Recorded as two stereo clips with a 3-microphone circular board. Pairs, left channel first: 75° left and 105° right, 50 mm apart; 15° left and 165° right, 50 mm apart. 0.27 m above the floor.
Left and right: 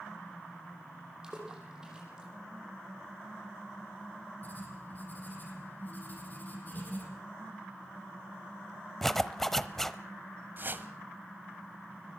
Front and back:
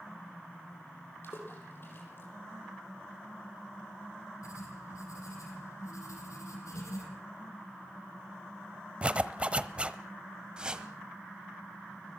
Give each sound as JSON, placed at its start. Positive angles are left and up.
{"t": 1.2, "sound": "a splash", "azimuth_deg": -30, "distance_m": 8.0}
{"t": 4.4, "sound": "writing", "azimuth_deg": 20, "distance_m": 6.5}
{"t": 9.0, "sound": "a zipper", "azimuth_deg": 155, "distance_m": 0.9}
{"t": 10.6, "sound": "a whoosh", "azimuth_deg": -105, "distance_m": 1.4}